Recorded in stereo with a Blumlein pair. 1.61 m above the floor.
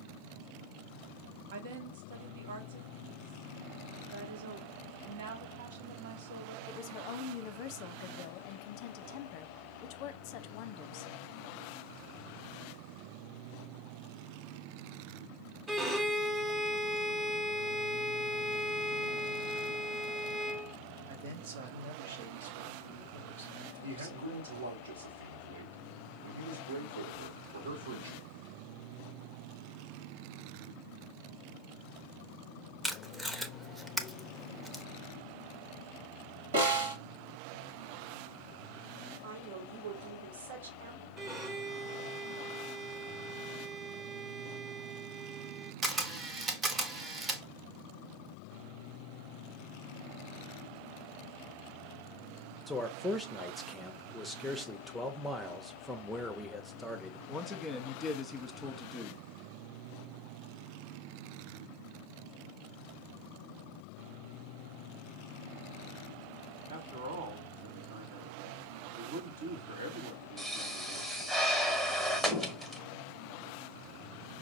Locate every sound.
1.5 s a woman speaking: 55° right, 1.3 m
6.7 s a woman speaking: 45° left, 0.7 m
15.7 s a violin: 15° right, 0.9 m
21.1 s a man speaking: 55° right, 1.5 m
23.8 s a man speaking: 65° right, 1.5 m
32.8 s tape being pulled: 5° right, 0.9 m
36.5 s a snare drum: 65° right, 1.8 m
39.2 s a woman speaking: 60° right, 1.5 m
41.2 s a violin: 20° right, 1.3 m
45.8 s a camera shutter: 20° right, 1.2 m
52.7 s a man speaking: straight ahead, 0.7 m
57.3 s a man speaking: 15° left, 1.0 m
66.7 s a man speaking: 55° right, 1.7 m
70.4 s a pop: 10° right, 1.4 m